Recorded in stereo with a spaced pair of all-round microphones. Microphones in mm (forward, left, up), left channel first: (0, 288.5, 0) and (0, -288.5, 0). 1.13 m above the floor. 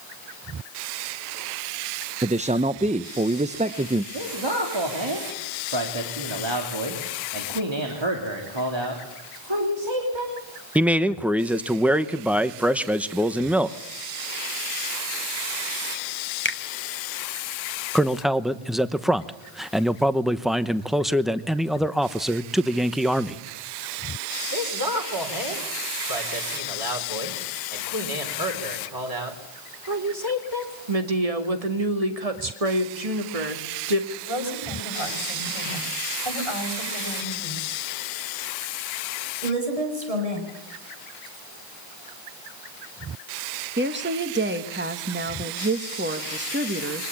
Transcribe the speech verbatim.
But this shall not be, for we respect the Doom. This is awful, Hank, cried Betsy in a loud voice, and Queen Anne heard her and called out, "Are you safe, then?" He made inquiries as to where he could buy fresh vegetables and milk. Colonel Talbot is at the front, and you'll probably find him closer than any other officer to the Yankee Army. This is awful, Hank, cried Betsy in a loud voice, and Queen Anne heard her and called out, "Are you safe, then?" Medea, with a newly cut spray of juniper, dipped rosy tender hearts into him, and her eyes were filled with tears. Elizabeth's Romantic. Scarcely a day passed now that his corps of distributors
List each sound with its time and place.
2.2 s a man speaking: 10° right (ahead or behind), 0.6 m
4.1 s a man speaking: 50° right (ahead or behind), 3 m
10.8 s a man speaking: centre (ahead or behind), 1.1 m
16.4 s a finger snap: 20° left (ahead or behind), 1.3 m
17.9 s a man speaking: centre (ahead or behind), 1.0 m
24.5 s a man speaking: 35° right (ahead or behind), 4.5 m
30.9 s a woman speaking: 85° right, 2.5 m
34.3 s a woman speaking: 60° left (ahead or behind), 7.5 m
39.4 s a woman speaking: 85° right, 6.5 m
43.8 s a woman speaking: 20° right (ahead or behind), 1.9 m